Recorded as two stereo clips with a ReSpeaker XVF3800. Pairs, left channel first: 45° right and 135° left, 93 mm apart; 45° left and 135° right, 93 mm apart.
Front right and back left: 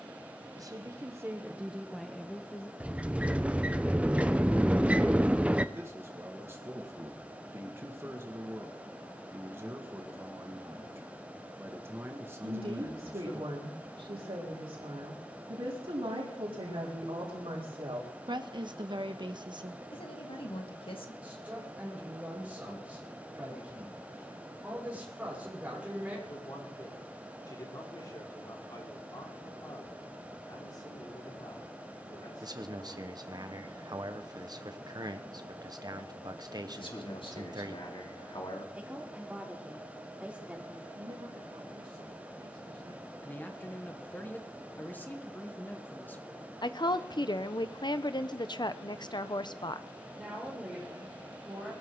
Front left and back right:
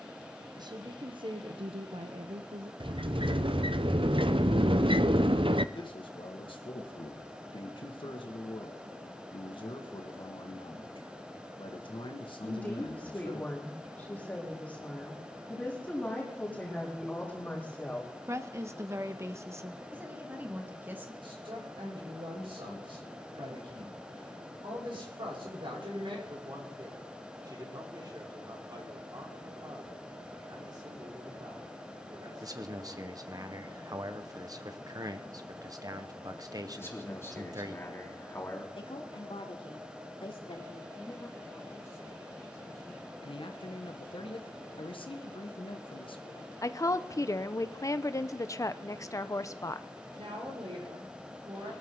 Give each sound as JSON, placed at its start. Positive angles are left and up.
{"t": 0.6, "sound": "a woman speaking", "azimuth_deg": -175, "distance_m": 1.2}
{"t": 2.8, "sound": "a sliding door", "azimuth_deg": -150, "distance_m": 0.6}
{"t": 5.8, "sound": "a man speaking", "azimuth_deg": 70, "distance_m": 2.0}
{"t": 12.4, "sound": "a woman speaking", "azimuth_deg": 120, "distance_m": 4.0}
{"t": 18.3, "sound": "a woman speaking", "azimuth_deg": 165, "distance_m": 1.1}
{"t": 19.9, "sound": "a woman speaking", "azimuth_deg": -65, "distance_m": 2.0}
{"t": 21.2, "sound": "a man speaking", "azimuth_deg": -150, "distance_m": 6.5}
{"t": 26.3, "sound": "a man speaking", "azimuth_deg": -95, "distance_m": 3.5}
{"t": 32.4, "sound": "a man speaking", "azimuth_deg": 180, "distance_m": 1.3}
{"t": 36.8, "sound": "a man speaking", "azimuth_deg": -20, "distance_m": 3.0}
{"t": 38.8, "sound": "a woman speaking", "azimuth_deg": 60, "distance_m": 3.0}
{"t": 40.9, "sound": "a man speaking", "azimuth_deg": 125, "distance_m": 2.5}
{"t": 43.2, "sound": "a man speaking", "azimuth_deg": 25, "distance_m": 1.4}
{"t": 46.6, "sound": "a woman speaking", "azimuth_deg": -10, "distance_m": 0.8}
{"t": 50.1, "sound": "a woman speaking", "azimuth_deg": -145, "distance_m": 6.5}